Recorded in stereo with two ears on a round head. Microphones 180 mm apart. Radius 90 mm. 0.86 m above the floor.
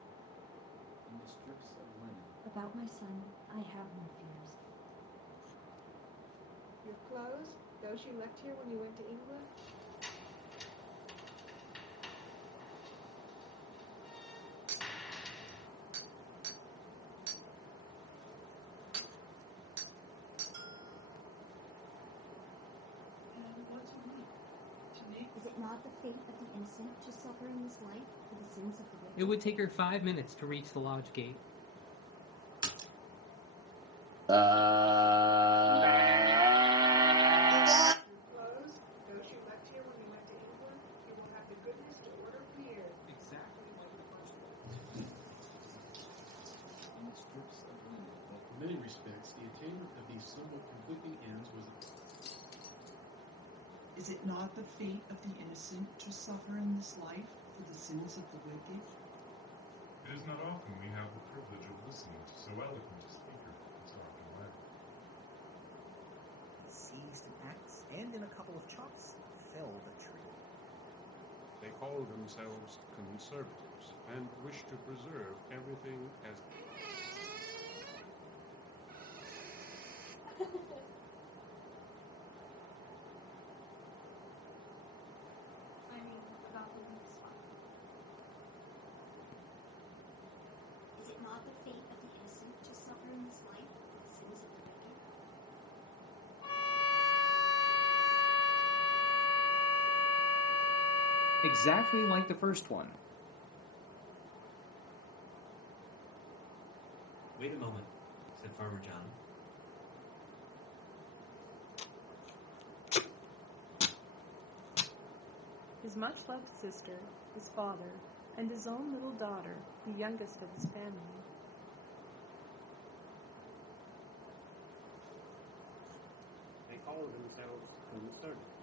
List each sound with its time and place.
1.1 s a man speaking: 10° right (ahead or behind), 1.1 m
2.4 s a woman speaking: 20° right (ahead or behind), 1.0 m
6.8 s a woman speaking: 25° right (ahead or behind), 0.9 m
9.6 s a squeak: 5° left (ahead or behind), 0.9 m
14.7 s a clink: 60° right (ahead or behind), 1.2 m
20.5 s a bell: 55° right (ahead or behind), 2.5 m
23.3 s a woman speaking: 75° right (ahead or behind), 3 m
25.4 s a woman speaking: 15° right (ahead or behind), 0.7 m
29.2 s a man speaking: 55° left (ahead or behind), 0.6 m
32.6 s a splash: 20° right (ahead or behind), 1.0 m
34.3 s a scream: 20° right (ahead or behind), 0.6 m
38.0 s a woman speaking: 65° right (ahead or behind), 3 m
43.1 s a man speaking: 70° left (ahead or behind), 2 m
44.6 s running footsteps: 60° right (ahead or behind), 2.5 m; by 46.8 s 70° right (ahead or behind), 2.5 m
46.9 s a man speaking: 45° left (ahead or behind), 1.3 m
48.5 s a man speaking: 60° right (ahead or behind), 2 m
51.8 s keys jangling: 50° left (ahead or behind), 1.4 m
54.0 s a woman speaking: 55° right (ahead or behind), 1.8 m
60.0 s a man speaking: 60° left (ahead or behind), 3.5 m
66.6 s a man speaking: 15° right (ahead or behind), 0.7 m
71.6 s a man speaking: 5° right (ahead or behind), 0.7 m
76.5 s a squeak: 45° right (ahead or behind), 0.7 m
80.3 s laughter: 10° left (ahead or behind), 1.5 m
85.9 s a woman speaking: 70° left (ahead or behind), 1.9 m
91.0 s a woman speaking: 70° left (ahead or behind), 2 m
96.4 s a violin: 25° left (ahead or behind), 1.8 m
101.4 s a man speaking: 45° left (ahead or behind), 0.7 m
107.4 s a man speaking: 40° left (ahead or behind), 2 m
111.8 s tape being pulled: 30° left (ahead or behind), 0.5 m
115.8 s a woman speaking: 10° right (ahead or behind), 0.7 m
120.6 s a thud: 5° left (ahead or behind), 0.5 m
126.7 s a man speaking: 35° right (ahead or behind), 0.8 m